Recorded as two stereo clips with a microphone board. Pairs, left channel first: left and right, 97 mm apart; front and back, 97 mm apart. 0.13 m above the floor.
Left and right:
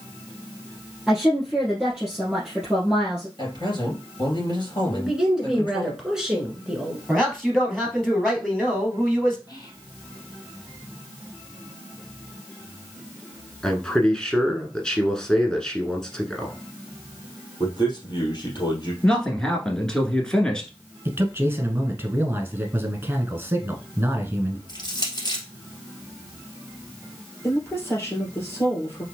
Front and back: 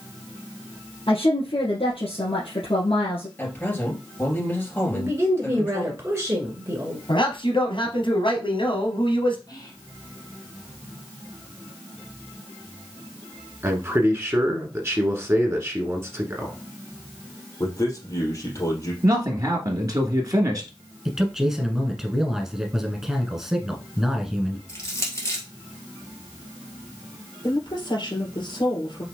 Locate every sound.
1.1 s a woman speaking: straight ahead, 2.5 m
3.4 s a man speaking: 65° left, 3 m
4.9 s a woman speaking: 165° right, 1.5 m
7.1 s a man speaking: 5° left, 2.5 m
9.5 s whispering: 45° left, 4 m
13.6 s a man speaking: 165° left, 1.2 m
17.6 s a man speaking: 50° left, 3 m
19.0 s a man speaking: 170° left, 1.3 m
21.1 s a man speaking: 100° right, 1.1 m
24.7 s crushing: 55° left, 2 m
27.4 s a woman speaking: 30° left, 3 m